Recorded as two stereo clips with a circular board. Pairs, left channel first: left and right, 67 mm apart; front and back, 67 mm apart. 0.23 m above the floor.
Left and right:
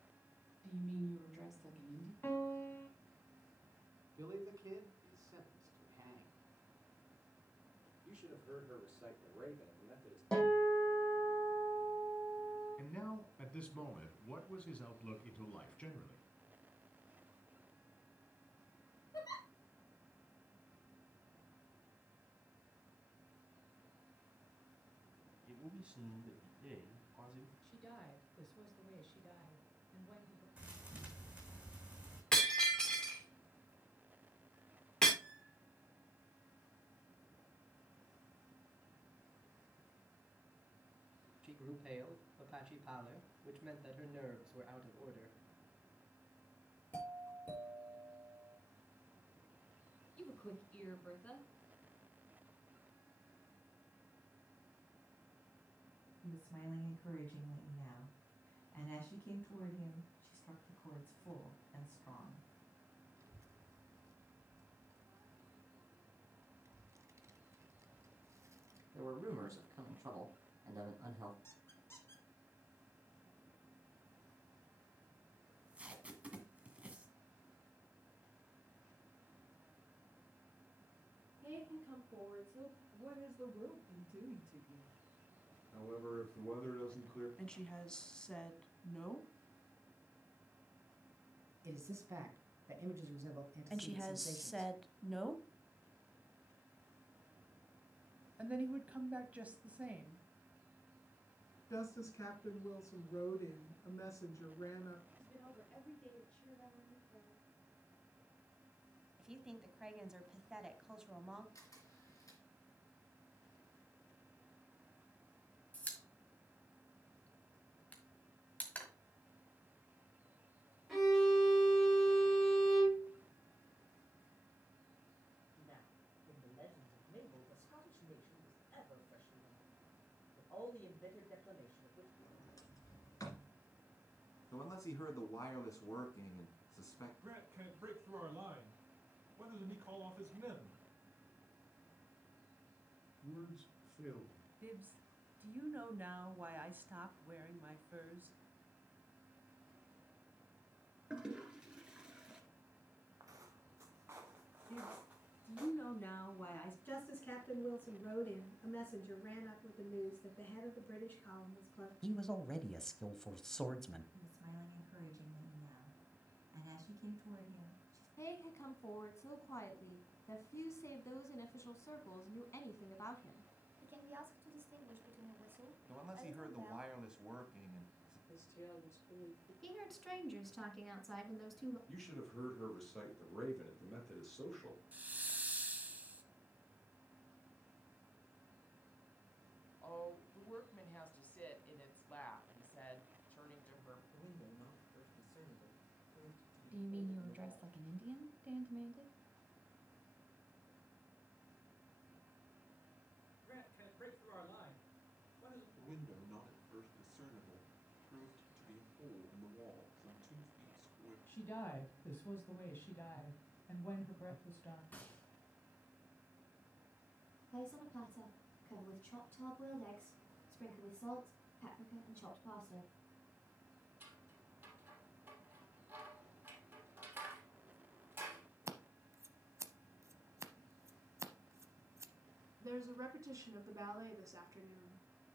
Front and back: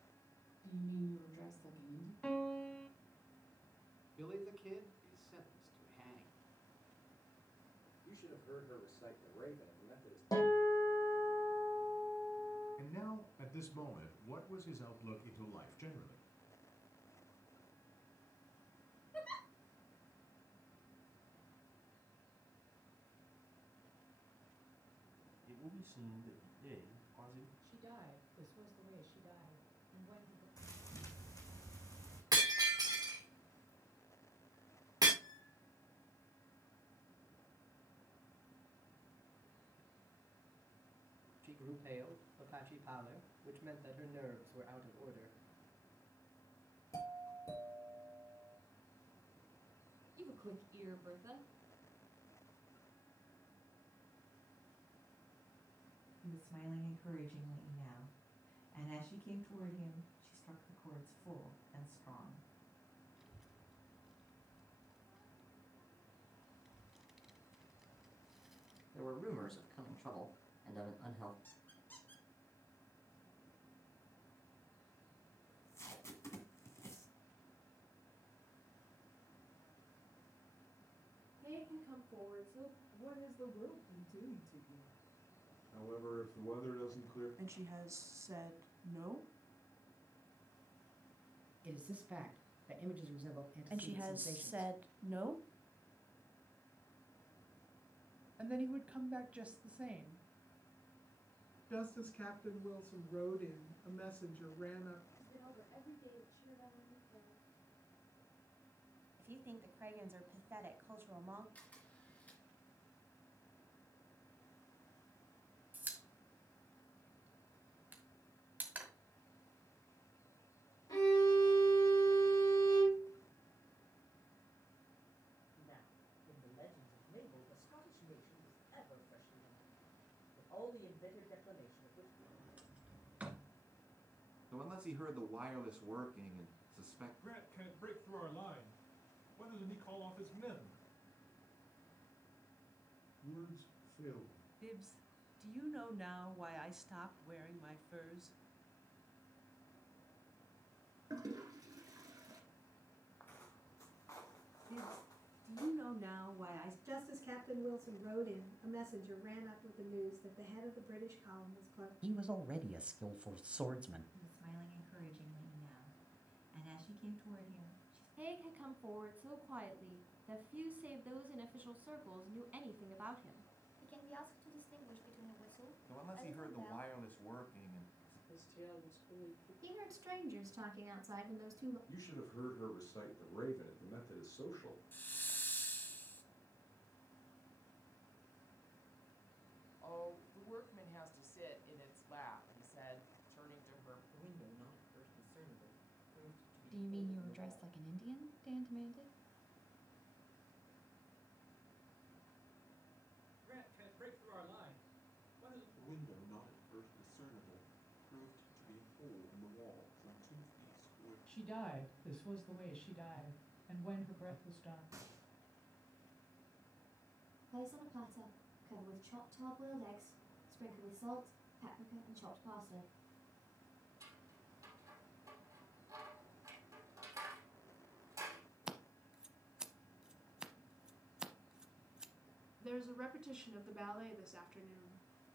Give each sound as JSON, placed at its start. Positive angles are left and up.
{"t": 0.6, "sound": "a woman speaking", "azimuth_deg": 0, "distance_m": 6.0}
{"t": 2.2, "sound": "a piano", "azimuth_deg": 65, "distance_m": 1.7}
{"t": 4.2, "sound": "a man speaking", "azimuth_deg": -90, "distance_m": 2.5}
{"t": 8.0, "sound": "a man speaking", "azimuth_deg": -15, "distance_m": 6.5}
{"t": 10.3, "sound": "a guitar", "azimuth_deg": 15, "distance_m": 5.5}
{"t": 12.8, "sound": "a man speaking", "azimuth_deg": 25, "distance_m": 1.6}
{"t": 19.1, "sound": "a giggle", "azimuth_deg": 70, "distance_m": 2.5}
{"t": 25.5, "sound": "a man speaking", "azimuth_deg": -150, "distance_m": 1.3}
{"t": 27.6, "sound": "a woman speaking", "azimuth_deg": 175, "distance_m": 3.0}
{"t": 30.6, "sound": "a thud", "azimuth_deg": -15, "distance_m": 7.0}
{"t": 32.3, "sound": "breaking glass", "azimuth_deg": 170, "distance_m": 3.0}
{"t": 35.2, "sound": "a squeak", "azimuth_deg": -20, "distance_m": 5.0}
{"t": 41.4, "sound": "a man speaking", "azimuth_deg": -160, "distance_m": 2.0}
{"t": 46.9, "sound": "a doorbell", "azimuth_deg": 25, "distance_m": 5.5}
{"t": 50.2, "sound": "a woman speaking", "azimuth_deg": 160, "distance_m": 3.0}
{"t": 56.2, "sound": "a woman speaking", "azimuth_deg": 40, "distance_m": 2.0}
{"t": 63.2, "sound": "a child speaking", "azimuth_deg": -100, "distance_m": 1.3}
{"t": 68.9, "sound": "a man speaking", "azimuth_deg": -80, "distance_m": 1.9}
{"t": 71.4, "sound": "a squeak", "azimuth_deg": 55, "distance_m": 1.6}
{"t": 75.5, "sound": "tape being pulled", "azimuth_deg": -25, "distance_m": 1.6}
{"t": 81.4, "sound": "a woman speaking", "azimuth_deg": -135, "distance_m": 2.5}
{"t": 82.9, "sound": "a woman speaking", "azimuth_deg": -15, "distance_m": 5.0}
{"t": 85.7, "sound": "a man speaking", "azimuth_deg": 20, "distance_m": 4.0}
{"t": 87.4, "sound": "a woman speaking", "azimuth_deg": 165, "distance_m": 1.5}
{"t": 91.6, "sound": "a man speaking", "azimuth_deg": -115, "distance_m": 2.5}
{"t": 93.7, "sound": "a woman speaking", "azimuth_deg": -175, "distance_m": 1.0}
{"t": 98.4, "sound": "a woman speaking", "azimuth_deg": -130, "distance_m": 1.1}
{"t": 101.7, "sound": "a woman speaking", "azimuth_deg": 65, "distance_m": 3.0}
{"t": 105.2, "sound": "a woman speaking", "azimuth_deg": 15, "distance_m": 5.5}
{"t": 109.2, "sound": "a woman speaking", "azimuth_deg": -165, "distance_m": 1.3}
{"t": 111.5, "sound": "a camera shutter", "azimuth_deg": 65, "distance_m": 3.5}
{"t": 115.7, "sound": "a pop", "azimuth_deg": 140, "distance_m": 1.8}
{"t": 120.9, "sound": "a violin", "azimuth_deg": 0, "distance_m": 4.0}
{"t": 125.6, "sound": "a man speaking", "azimuth_deg": 30, "distance_m": 6.5}
{"t": 132.2, "sound": "a sliding door", "azimuth_deg": 115, "distance_m": 2.0}
{"t": 134.5, "sound": "a man speaking", "azimuth_deg": 115, "distance_m": 1.8}
{"t": 137.2, "sound": "a man speaking", "azimuth_deg": -45, "distance_m": 2.5}
{"t": 143.2, "sound": "a man speaking", "azimuth_deg": -10, "distance_m": 3.5}
{"t": 144.6, "sound": "a woman speaking", "azimuth_deg": -105, "distance_m": 1.1}
{"t": 151.1, "sound": "a toilet flushing", "azimuth_deg": -165, "distance_m": 1.9}
{"t": 153.2, "sound": "footsteps", "azimuth_deg": -60, "distance_m": 1.7}
{"t": 154.7, "sound": "a woman speaking", "azimuth_deg": 145, "distance_m": 3.0}
{"t": 156.8, "sound": "a woman speaking", "azimuth_deg": 150, "distance_m": 3.0}
{"t": 162.0, "sound": "a man speaking", "azimuth_deg": 160, "distance_m": 1.0}
{"t": 164.1, "sound": "a woman speaking", "azimuth_deg": -110, "distance_m": 3.0}
{"t": 168.2, "sound": "a woman speaking", "azimuth_deg": 120, "distance_m": 1.6}
{"t": 173.8, "sound": "a woman speaking", "azimuth_deg": -55, "distance_m": 1.5}
{"t": 175.9, "sound": "a man speaking", "azimuth_deg": -25, "distance_m": 1.1}
{"t": 178.3, "sound": "a woman speaking", "azimuth_deg": 45, "distance_m": 4.5}
{"t": 179.6, "sound": "a woman speaking", "azimuth_deg": 180, "distance_m": 3.0}
{"t": 181.9, "sound": "a man speaking", "azimuth_deg": 5, "distance_m": 5.5}
{"t": 184.9, "sound": "a hiss", "azimuth_deg": -40, "distance_m": 0.9}
{"t": 189.8, "sound": "a woman speaking", "azimuth_deg": 35, "distance_m": 1.5}
{"t": 194.1, "sound": "a man speaking", "azimuth_deg": 120, "distance_m": 4.0}
{"t": 196.7, "sound": "a woman speaking", "azimuth_deg": -75, "distance_m": 1.0}
{"t": 203.5, "sound": "a man speaking", "azimuth_deg": 140, "distance_m": 3.5}
{"t": 205.8, "sound": "a man speaking", "azimuth_deg": -10, "distance_m": 4.5}
{"t": 211.3, "sound": "a woman speaking", "azimuth_deg": 65, "distance_m": 1.5}
{"t": 214.9, "sound": "a gunshot", "azimuth_deg": 155, "distance_m": 1.5}
{"t": 217.5, "sound": "a woman speaking", "azimuth_deg": 145, "distance_m": 2.5}
{"t": 224.0, "sound": "scissors", "azimuth_deg": -145, "distance_m": 3.5}
{"t": 228.7, "sound": "scissors", "azimuth_deg": -105, "distance_m": 0.7}
{"t": 232.6, "sound": "a woman speaking", "azimuth_deg": -105, "distance_m": 2.5}